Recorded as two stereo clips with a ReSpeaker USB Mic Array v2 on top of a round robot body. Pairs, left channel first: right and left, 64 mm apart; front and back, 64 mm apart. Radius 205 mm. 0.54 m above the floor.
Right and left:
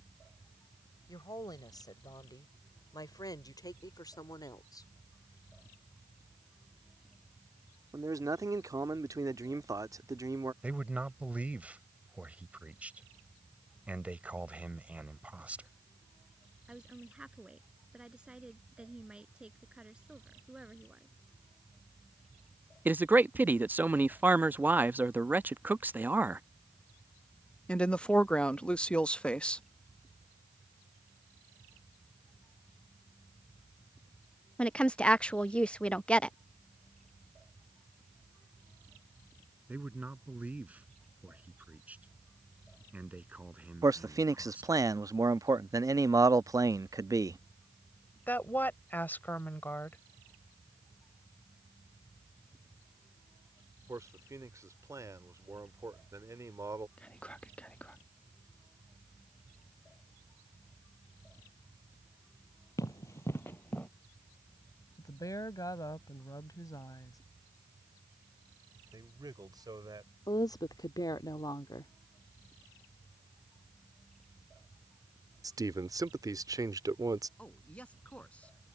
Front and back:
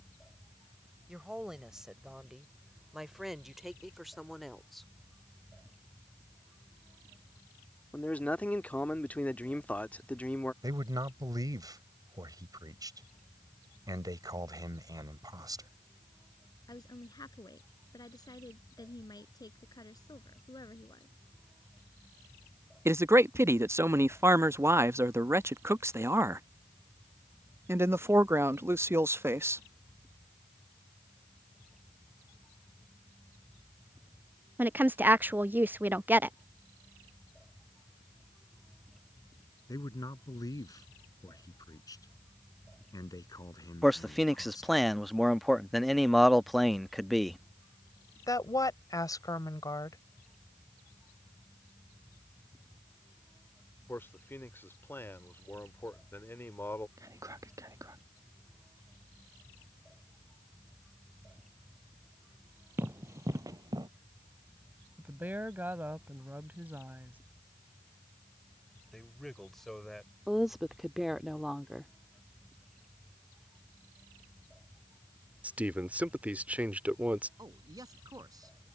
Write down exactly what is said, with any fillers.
Your Holiness, said Gondy, my friend, you take me for someone else. When there is nothing in common between the dream thoughts, the dream work... They would not believe what he preached, and they called him an imposter. I was only half awake, but I decided that he might take the cutter's silver, whoever he was. It is a great pity that so many farmers' wives are the wretched cooks they are. And in the foreground, Lucille's face. When it comes to actual use, we don't get it. They would not believe what he preached, and they called him... Of course, the Phoenix's plan was more important than any model plane could be. That what? Asked Ermengarde. Of course, the Phoenix's plan was more important than any model... Canny Crockett, Canny Crockett. The bear got up and rubbed his eyes. They wriggled so that... Elizabeth could bear it no longer. Stephen's sympathies changed at once. Oh, yes, of course.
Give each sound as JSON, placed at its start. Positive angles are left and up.
{"t": 1.1, "sound": "a woman speaking", "azimuth_deg": -100}
{"t": 7.9, "sound": "a man speaking", "azimuth_deg": 65}
{"t": 10.6, "sound": "a man speaking", "azimuth_deg": 160}
{"t": 16.7, "sound": "a woman speaking", "azimuth_deg": 15}
{"t": 22.9, "sound": "a man speaking", "azimuth_deg": 145}
{"t": 27.7, "sound": "a woman speaking", "azimuth_deg": -155}
{"t": 34.6, "sound": "a woman speaking", "azimuth_deg": -150}
{"t": 39.7, "sound": "a man speaking", "azimuth_deg": 25}
{"t": 43.8, "sound": "a man speaking", "azimuth_deg": 90}
{"t": 48.3, "sound": "a woman speaking", "azimuth_deg": -25}
{"t": 53.9, "sound": "a man speaking", "azimuth_deg": 55}
{"t": 57.0, "sound": "whispering", "azimuth_deg": -160}
{"t": 62.8, "sound": "running footsteps", "azimuth_deg": -125}
{"t": 65.0, "sound": "a woman speaking", "azimuth_deg": -120}
{"t": 68.9, "sound": "a man speaking", "azimuth_deg": 85}
{"t": 70.3, "sound": "a woman speaking", "azimuth_deg": -95}
{"t": 75.4, "sound": "a man speaking", "azimuth_deg": 110}
{"t": 77.4, "sound": "a man speaking", "azimuth_deg": -160}